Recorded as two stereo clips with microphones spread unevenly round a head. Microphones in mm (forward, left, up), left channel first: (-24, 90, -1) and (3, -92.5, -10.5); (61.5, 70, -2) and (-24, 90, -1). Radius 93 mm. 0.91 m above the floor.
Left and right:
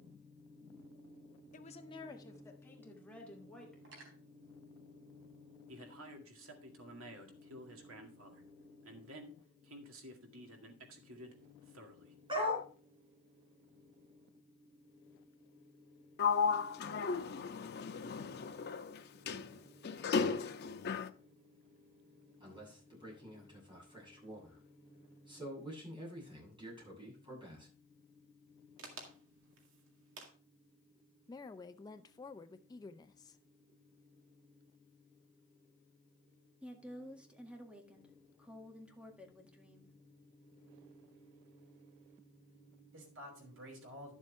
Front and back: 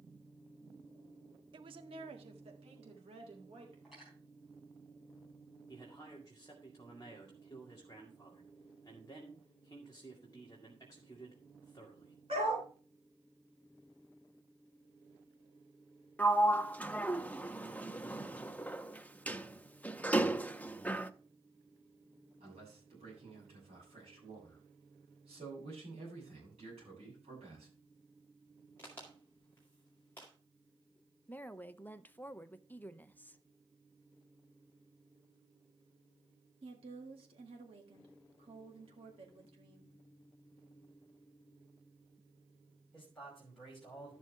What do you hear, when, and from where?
1.5 s a woman speaking: 145° left, 0.9 m; by 3.8 s 175° right, 3 m
3.9 s cutlery clinking: 105° right, 3.5 m
5.7 s a man speaking: 85° right, 2 m
12.3 s a dog barking: 145° right, 3.5 m
16.2 s a sliding door: 60° left, 0.7 m
22.4 s a man speaking: 145° right, 7 m
28.8 s a crack: 90° right, 2 m
31.3 s a woman speaking: 40° left, 0.5 m
36.6 s a woman speaking: 165° right, 1.8 m
42.9 s a man speaking: 100° right, 5.5 m